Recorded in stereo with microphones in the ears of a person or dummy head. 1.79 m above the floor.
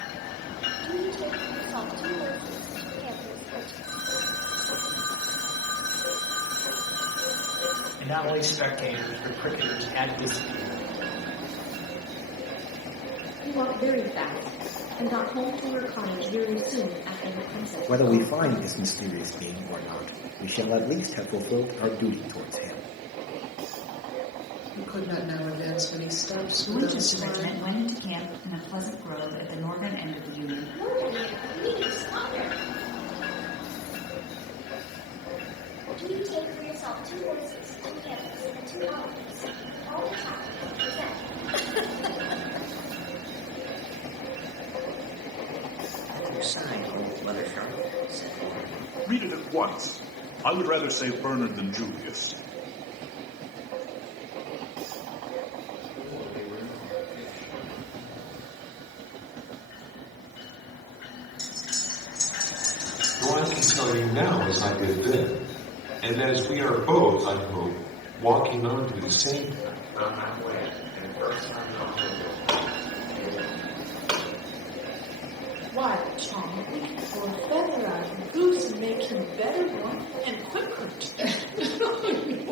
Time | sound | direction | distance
0.8 | a woman speaking | 20° right (ahead or behind) | 0.7 m
3.8 | a phone ringing | 65° left (ahead or behind) | 1.8 m
8.0 | a man speaking | 75° left (ahead or behind) | 1.5 m
13.4 | a woman speaking | 25° left (ahead or behind) | 0.6 m
17.9 | a man speaking | 40° left (ahead or behind) | 0.5 m
24.8 | a woman speaking | 75° left (ahead or behind) | 1.7 m
26.7 | a woman speaking | 25° left (ahead or behind) | 1.5 m
30.8 | a woman speaking | 40° left (ahead or behind) | 1.7 m
36.0 | a woman speaking | 45° left (ahead or behind) | 4 m
41.5 | a giggle | 70° left (ahead or behind) | 0.6 m
46.1 | a man speaking | 60° right (ahead or behind) | 0.8 m
49.1 | a man speaking | 15° left (ahead or behind) | 0.7 m
56.0 | a man speaking | 65° left (ahead or behind) | 3.5 m
61.4 | cutlery clinking | 55° left (ahead or behind) | 3 m
63.2 | a man speaking | 10° left (ahead or behind) | 2 m
69.6 | a man speaking | 50° left (ahead or behind) | 1.7 m
72.5 | chopping | 5° left (ahead or behind) | 2.0 m
75.7 | a woman speaking | 25° right (ahead or behind) | 0.8 m
81.2 | a giggle | 10° left (ahead or behind) | 3.5 m